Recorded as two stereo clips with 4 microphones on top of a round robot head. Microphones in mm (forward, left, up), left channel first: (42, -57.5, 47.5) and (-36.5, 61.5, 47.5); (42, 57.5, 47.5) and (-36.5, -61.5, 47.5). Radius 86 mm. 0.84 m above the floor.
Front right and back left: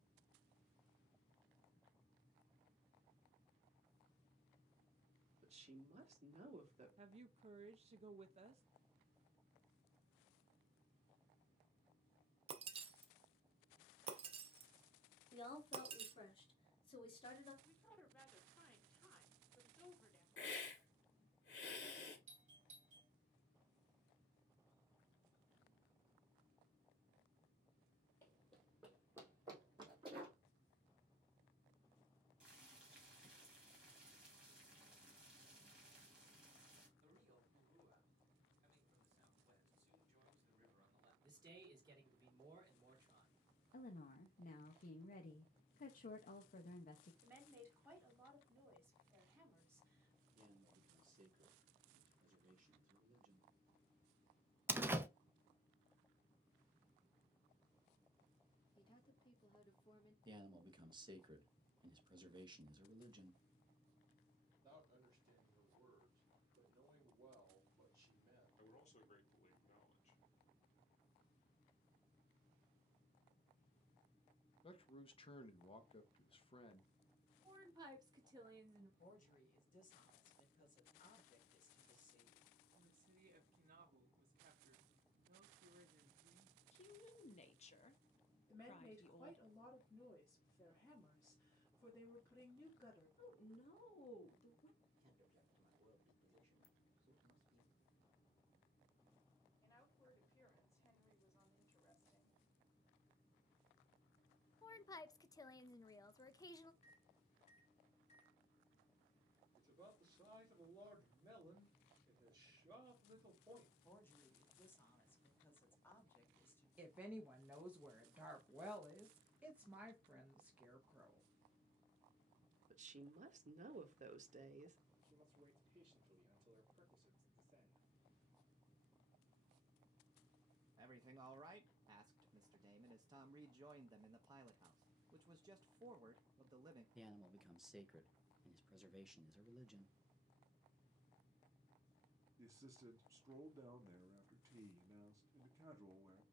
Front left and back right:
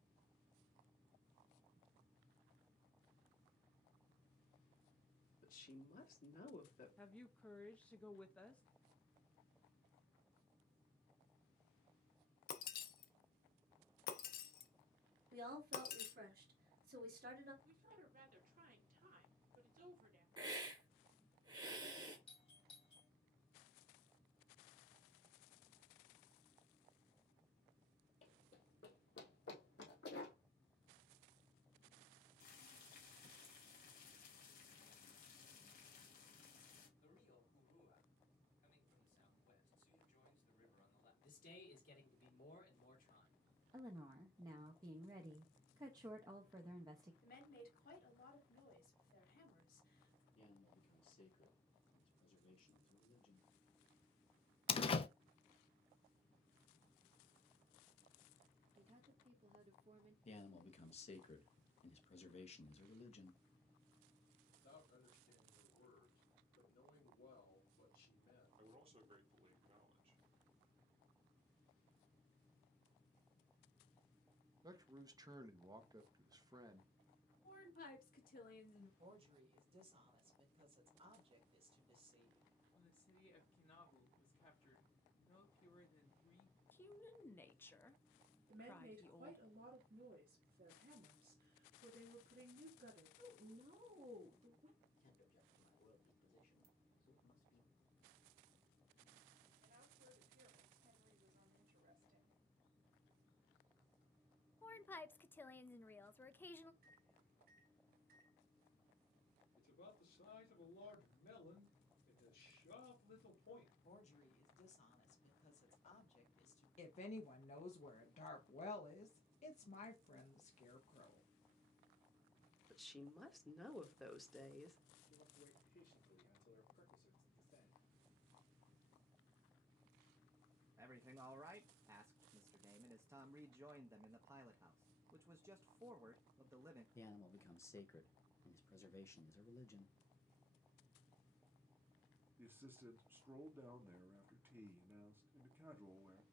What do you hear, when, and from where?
5.4 s a woman speaking: 80° left, 1.5 m
7.0 s a woman speaking: 135° left, 0.6 m
12.5 s breaking glass: 70° left, 0.6 m
15.3 s a woman speaking: 115° right, 1.9 m
17.6 s a woman speaking: 140° right, 1.4 m
20.4 s a hiss: 65° right, 1.3 m
22.3 s a doorbell: 95° left, 2 m
28.2 s running footsteps: 15° left, 1.4 m; by 30.4 s 70° left, 2.5 m
32.4 s boiling: 40° left, 2 m
37.0 s a man speaking: 80° left, 3 m
41.2 s a man speaking: 60° left, 2.5 m
43.7 s a woman speaking: 65° right, 0.7 m
47.2 s a woman speaking: 50° left, 2.5 m
50.4 s a man speaking: 95° left, 2 m
54.7 s a door slam: 55° left, 0.6 m
58.8 s a woman speaking: 100° right, 1.3 m
60.2 s a man speaking: 75° left, 1.1 m
64.6 s a man speaking: 55° left, 2.5 m
68.6 s a man speaking: 85° right, 1.6 m
74.6 s a man speaking: 75° right, 0.9 m
77.4 s a woman speaking: 60° left, 1.4 m
79.0 s a woman speaking: 80° right, 1.8 m
82.8 s a woman speaking: 105° left, 0.9 m
86.7 s a woman speaking: 20° right, 0.8 m
88.5 s a woman speaking: 125° right, 1.5 m
93.2 s a woman speaking: 90° right, 1.3 m
94.8 s a man speaking: 80° left, 2.0 m
96.6 s a ringtone: 110° right, 2 m
99.6 s a woman speaking: 125° right, 2 m
104.6 s a woman speaking: 10° right, 0.5 m
106.8 s a microwave: 105° right, 1.4 m
109.6 s a man speaking: 60° left, 2 m
113.8 s a woman speaking: 20° left, 1.4 m
116.8 s a woman speaking: 45° left, 0.8 m
122.7 s a woman speaking: 145° left, 0.9 m
125.0 s a man speaking: 65° left, 1.9 m
130.8 s a man speaking: 175° left, 0.6 m
136.9 s a man speaking: 40° left, 0.6 m
142.4 s a man speaking: 175° left, 0.9 m